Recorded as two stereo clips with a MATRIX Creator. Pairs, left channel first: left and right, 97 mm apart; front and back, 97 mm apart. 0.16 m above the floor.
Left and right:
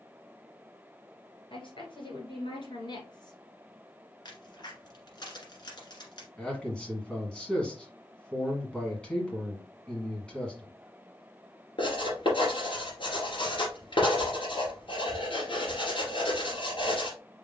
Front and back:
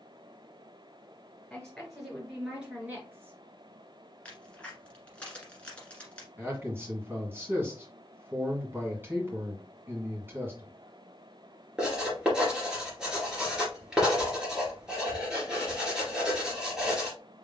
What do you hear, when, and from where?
1.5 s a woman speaking: 80° left, 3 m; by 3.4 s 120° left, 2.5 m
4.2 s a crack: 75° left, 1.5 m
6.4 s a man speaking: 155° left, 1.7 m
11.8 s writing: 100° left, 2.5 m